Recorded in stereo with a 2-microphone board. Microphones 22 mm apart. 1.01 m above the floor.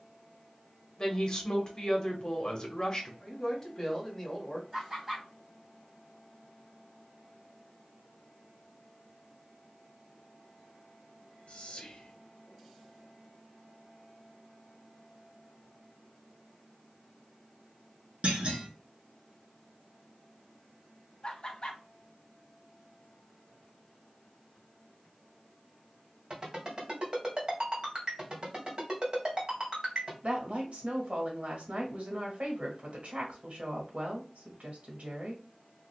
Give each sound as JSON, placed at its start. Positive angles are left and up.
{"t": 1.0, "sound": "a woman speaking", "side_deg": 35, "distance_m": 0.9}
{"t": 3.2, "sound": "a man speaking", "side_deg": 10, "distance_m": 1.8}
{"t": 4.7, "sound": "laughter", "side_deg": -15, "distance_m": 1.0}
{"t": 11.5, "sound": "whispering", "side_deg": 55, "distance_m": 0.9}
{"t": 18.2, "sound": "a clunk", "side_deg": -70, "distance_m": 1.1}
{"t": 21.2, "sound": "laughter", "side_deg": 40, "distance_m": 1.0}
{"t": 26.3, "sound": "a ringtone", "side_deg": -40, "distance_m": 2.0}
{"t": 30.2, "sound": "a woman speaking", "side_deg": -65, "distance_m": 1.4}